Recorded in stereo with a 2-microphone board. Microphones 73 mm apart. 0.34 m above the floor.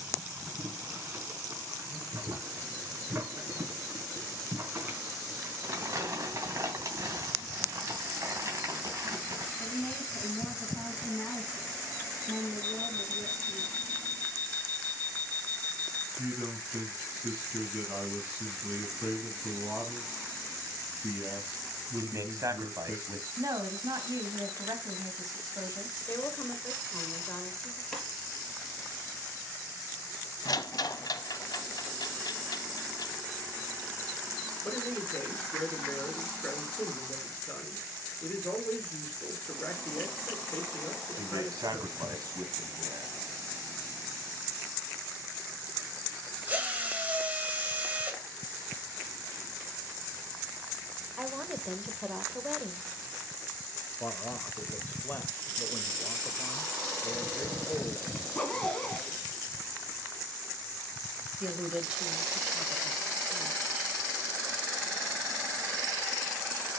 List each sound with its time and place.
0.5 s boiling: 30° right (ahead or behind), 3 m
5.6 s crumpling: 45° right (ahead or behind), 3 m
9.6 s a woman speaking: 10° left (ahead or behind), 3 m
12.6 s an alarm clock: 15° left (ahead or behind), 3.5 m
16.2 s a man speaking: 20° right (ahead or behind), 3 m
22.0 s a man speaking: 45° right (ahead or behind), 1.8 m
23.4 s a woman speaking: 55° right (ahead or behind), 2.5 m
26.0 s a woman speaking: 25° left (ahead or behind), 1.4 m
27.9 s a drawer: 5° left (ahead or behind), 3.5 m
30.4 s a rattle: 60° left (ahead or behind), 0.8 m
34.6 s a man speaking: 15° left (ahead or behind), 4.5 m
41.1 s a man speaking: 55° right (ahead or behind), 2.5 m
46.5 s a drill: 20° right (ahead or behind), 2.0 m
51.2 s a woman speaking: 10° right (ahead or behind), 0.9 m
54.0 s a man speaking: 25° left (ahead or behind), 0.9 m
58.1 s a zipper: 10° left (ahead or behind), 1.9 m
61.4 s a woman speaking: 15° right (ahead or behind), 1.2 m